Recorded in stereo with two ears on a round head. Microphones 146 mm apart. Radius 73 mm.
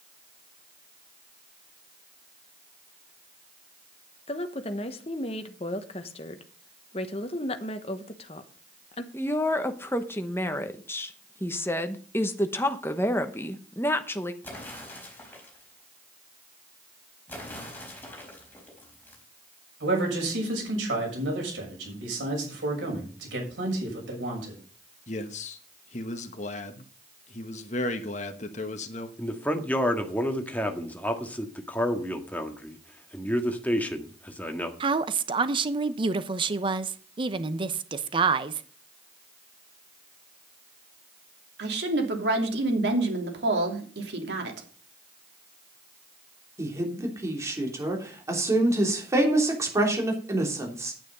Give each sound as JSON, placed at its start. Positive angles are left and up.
{"t": 4.3, "sound": "a woman speaking", "side_deg": 35, "distance_m": 1.1}
{"t": 9.1, "sound": "a woman speaking", "side_deg": 15, "distance_m": 0.9}
{"t": 14.4, "sound": "an explosion", "side_deg": 10, "distance_m": 4.5}
{"t": 19.8, "sound": "a man speaking", "side_deg": -80, "distance_m": 6.5}
{"t": 25.1, "sound": "a man speaking", "side_deg": 45, "distance_m": 1.1}
{"t": 29.2, "sound": "a man speaking", "side_deg": 10, "distance_m": 1.6}
{"t": 34.8, "sound": "a woman speaking", "side_deg": -30, "distance_m": 0.9}
{"t": 41.6, "sound": "a woman speaking", "side_deg": -70, "distance_m": 3.0}
{"t": 46.6, "sound": "a woman speaking", "side_deg": -20, "distance_m": 3.0}